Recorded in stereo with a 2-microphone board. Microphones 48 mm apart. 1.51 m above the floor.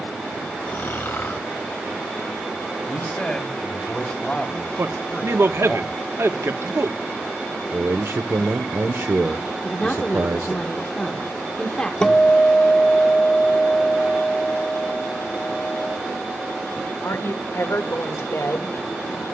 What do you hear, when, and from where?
0.7 s snoring: 50° left (ahead or behind), 4 m
2.9 s a man speaking: 20° left (ahead or behind), 3.5 m
4.8 s a man speaking: 65° right (ahead or behind), 1.2 m
7.7 s a man speaking: 65° right (ahead or behind), 1.1 m
9.6 s a woman speaking: 25° left (ahead or behind), 1.1 m
12.0 s a guitar: 15° left (ahead or behind), 0.8 m
17.0 s a woman speaking: 75° left (ahead or behind), 1.9 m